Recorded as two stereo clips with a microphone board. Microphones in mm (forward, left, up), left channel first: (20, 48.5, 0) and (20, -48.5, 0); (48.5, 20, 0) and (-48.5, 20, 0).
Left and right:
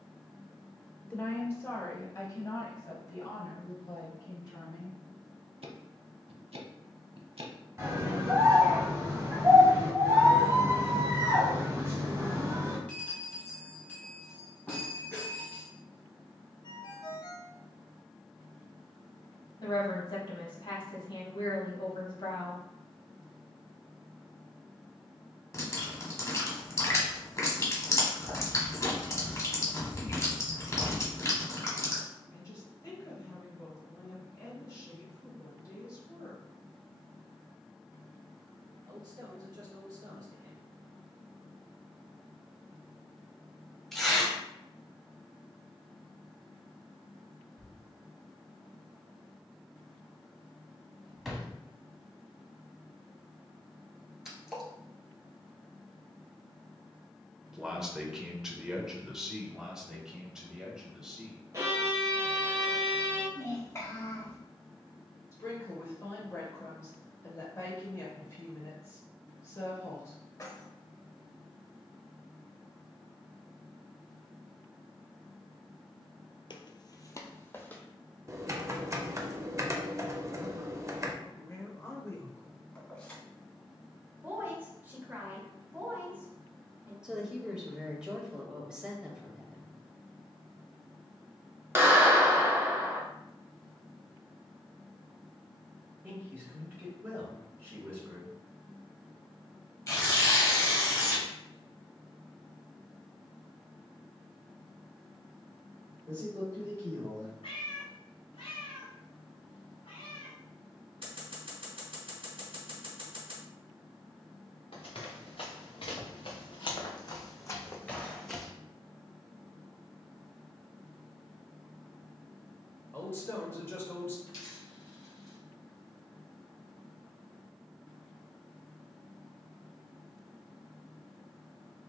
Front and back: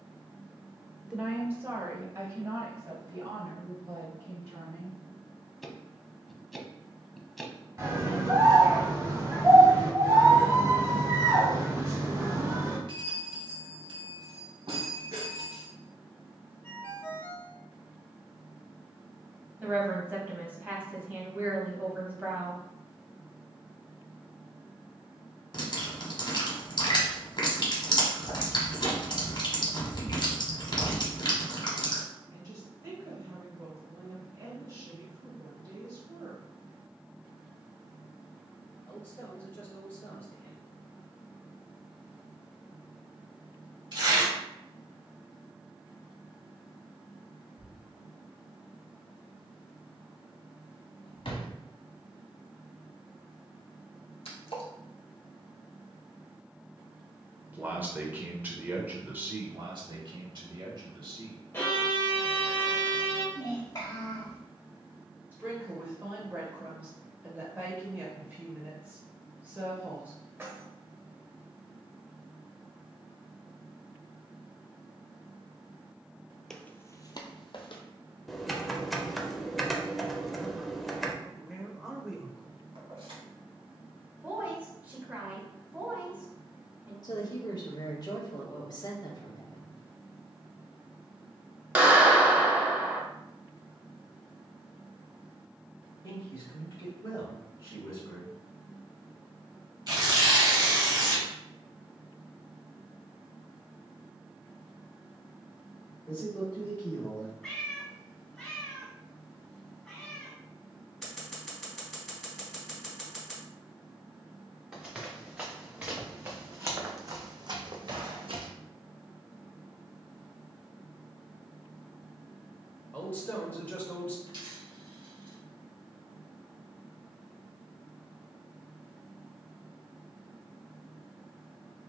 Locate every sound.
1.1 s a woman speaking: 120° left, 0.8 m; by 5.0 s 135° left, 3 m
5.6 s ticking: 90° right, 0.6 m
7.8 s a scream: 135° right, 1.7 m
12.9 s a bell: 160° left, 1.6 m
16.6 s a ringtone: 65° left, 0.7 m
19.6 s a woman speaking: 110° left, 1.6 m
25.5 s dripping: 35° left, 1.3 m
32.3 s a woman speaking: 135° left, 1.4 m
38.9 s a man speaking: 60° right, 1.3 m
43.9 s tearing paper: 175° left, 2 m
47.6 s a thud: 5° right, 1.3 m
54.2 s a splash: 5° right, 1.4 m
57.5 s a man speaking: 160° right, 0.8 m
59.5 s a man speaking: 170° right, 1.4 m
61.5 s a violin: 55° right, 1.4 m
63.4 s a child speaking: 35° left, 1.3 m
65.3 s a woman speaking: 120° left, 1.0 m
70.4 s keys jangling: 125° left, 1.0 m
76.5 s footsteps: 85° left, 0.5 m; by 77.8 s 15° left, 0.9 m
78.3 s typing on a keyboard: 90° right, 0.6 m
81.2 s a man speaking: 95° left, 0.9 m
82.8 s keys jangling: 160° left, 2.5 m
84.2 s a woman speaking: 130° right, 1.4 m
87.0 s a woman speaking: 15° right, 1.5 m
91.8 s a clap: 120° right, 0.9 m
96.0 s a man speaking: 30° right, 2.0 m
99.9 s tearing paper: 140° left, 1.2 m
106.1 s a man speaking: 55° right, 1.7 m
107.4 s a cat meowing: 85° left, 1.6 m
111.0 s scissors: 85° right, 1.9 m
114.7 s running footsteps: 95° left, 1.9 m; by 118.5 s straight behind, 0.8 m
117.9 s a gunshot: 160° left, 1.0 m
122.9 s a man speaking: 50° left, 1.3 m
124.3 s a dropped coin: 145° left, 2 m